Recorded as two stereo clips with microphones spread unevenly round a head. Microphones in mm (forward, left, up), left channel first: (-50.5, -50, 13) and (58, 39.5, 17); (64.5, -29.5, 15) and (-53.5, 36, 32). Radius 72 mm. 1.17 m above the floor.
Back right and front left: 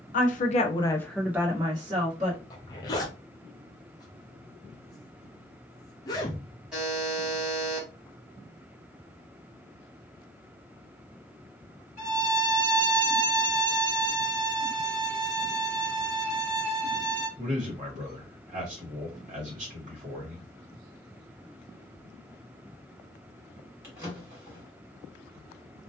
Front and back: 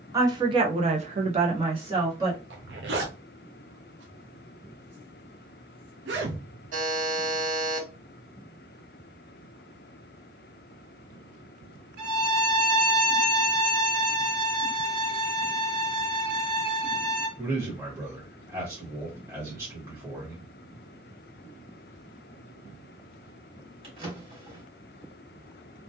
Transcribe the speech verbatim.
I forget what I've heard about it myself, but... What is it, my brother? Asked the wolf as it stood before him.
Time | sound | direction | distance
0.1 | a woman speaking | 140° right | 0.8 m
2.5 | a zipper | 155° left | 0.6 m
6.7 | a buzzer | 125° left | 1.4 m
12.0 | a violin | straight behind | 1.2 m
17.4 | a man speaking | 80° left | 1.0 m
23.8 | a drawer | 105° left | 1.4 m